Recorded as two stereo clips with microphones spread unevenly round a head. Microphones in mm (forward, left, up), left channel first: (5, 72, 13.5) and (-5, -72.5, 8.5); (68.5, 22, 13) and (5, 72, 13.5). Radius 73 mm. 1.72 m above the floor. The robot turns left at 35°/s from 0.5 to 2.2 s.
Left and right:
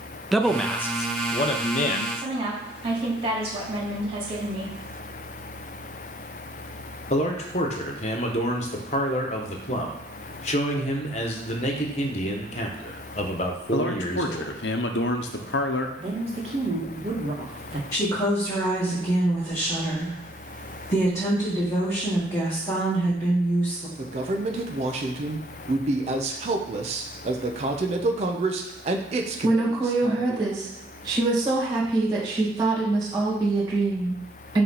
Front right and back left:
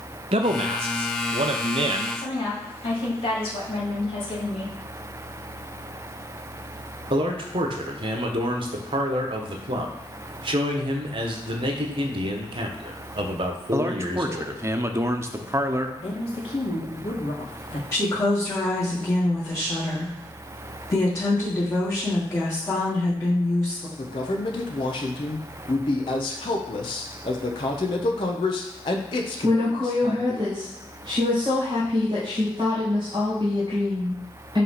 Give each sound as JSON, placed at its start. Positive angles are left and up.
{"t": 0.3, "sound": "a man speaking", "azimuth_deg": 175, "distance_m": 0.5}
{"t": 2.1, "sound": "a woman speaking", "azimuth_deg": -40, "distance_m": 2.5}
{"t": 7.1, "sound": "a man speaking", "azimuth_deg": 130, "distance_m": 1.2}
{"t": 13.7, "sound": "a man speaking", "azimuth_deg": 85, "distance_m": 0.9}
{"t": 16.0, "sound": "a woman speaking", "azimuth_deg": -45, "distance_m": 1.8}
{"t": 17.9, "sound": "a woman speaking", "azimuth_deg": 15, "distance_m": 2.0}
{"t": 24.0, "sound": "a man speaking", "azimuth_deg": -50, "distance_m": 0.9}
{"t": 29.4, "sound": "a woman speaking", "azimuth_deg": -155, "distance_m": 2.0}